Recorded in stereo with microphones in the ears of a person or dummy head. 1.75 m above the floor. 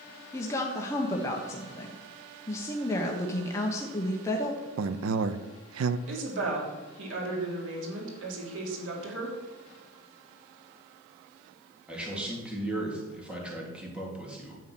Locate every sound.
0.3 s a woman speaking: 15° left (ahead or behind), 1.3 m
4.8 s a man speaking: 80° right, 0.8 m
6.1 s a woman speaking: 75° right (ahead or behind), 3.5 m
11.9 s a man speaking: 5° right (ahead or behind), 3 m